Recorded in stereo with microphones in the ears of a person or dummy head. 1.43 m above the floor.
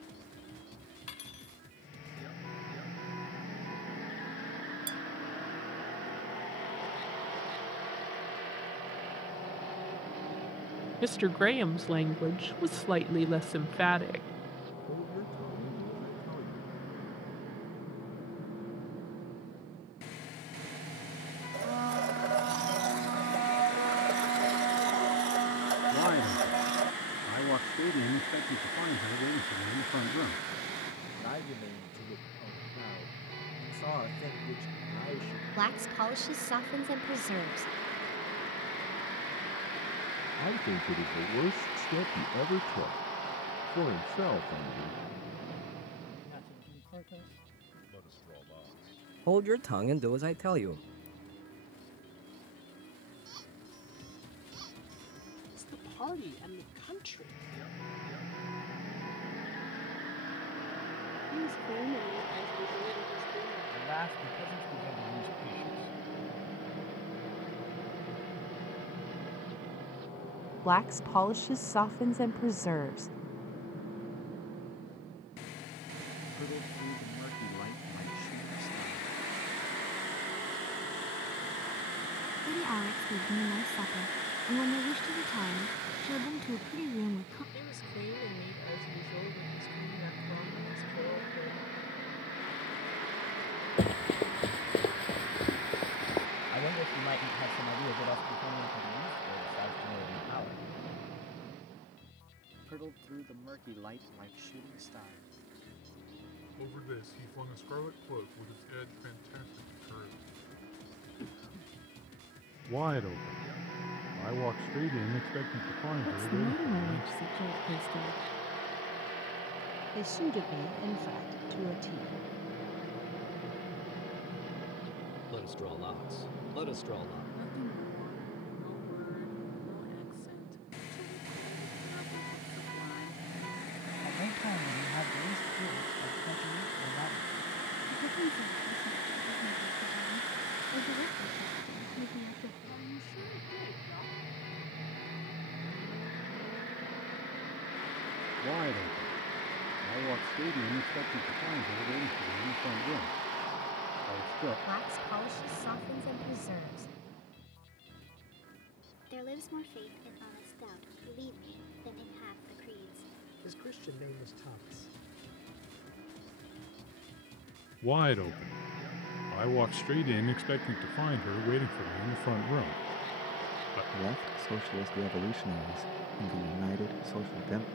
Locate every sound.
1.1 s cutlery clinking: 35° left (ahead or behind)
4.9 s dishes clattering: 25° right (ahead or behind)
11.0 s a woman speaking: centre (ahead or behind)
14.9 s a man speaking: 80° left
21.5 s a blender: 60° right (ahead or behind)
25.9 s a man speaking: 85° left
31.2 s a man speaking: 40° left (ahead or behind)
35.6 s a woman speaking: 40° right (ahead or behind)
40.4 s a man speaking: 55° left (ahead or behind)
46.2 s a man speaking: 40° left (ahead or behind)
47.9 s a man speaking: 25° left (ahead or behind)
49.3 s a man speaking: 50° right (ahead or behind)
51.0 s a ringtone: 15° left (ahead or behind)
53.2 s a squeak: 25° right (ahead or behind)
55.5 s a woman speaking: 30° left (ahead or behind)
61.3 s a woman speaking: 15° right (ahead or behind)
63.7 s a man speaking: 10° left (ahead or behind)
70.7 s a woman speaking: 10° left (ahead or behind)
76.4 s a man speaking: 85° left
82.5 s a woman speaking: centre (ahead or behind)
87.5 s a woman speaking: 65° left (ahead or behind)
93.8 s running footsteps: 35° left (ahead or behind); by 96.3 s 25° left (ahead or behind)
96.5 s a man speaking: 45° left (ahead or behind)
102.7 s a man speaking: 15° right (ahead or behind)
106.6 s a man speaking: 70° left (ahead or behind)
111.2 s a cough: 20° left (ahead or behind)
112.7 s a man speaking: 5° right (ahead or behind)
116.0 s a woman speaking: 30° left (ahead or behind)
120.0 s a woman speaking: 15° right (ahead or behind)
125.3 s a man speaking: 30° left (ahead or behind)
127.3 s a woman speaking: 70° left (ahead or behind)
134.0 s a man speaking: 40° left (ahead or behind)
137.9 s a woman speaking: 70° left (ahead or behind)
142.6 s a woman speaking: 50° left (ahead or behind)
148.4 s a man speaking: 20° right (ahead or behind)
154.7 s a woman speaking: 80° left
159.1 s a woman speaking: 45° left (ahead or behind)
163.4 s a man speaking: 85° left
167.8 s a man speaking: 45° left (ahead or behind)
173.9 s a man speaking: centre (ahead or behind)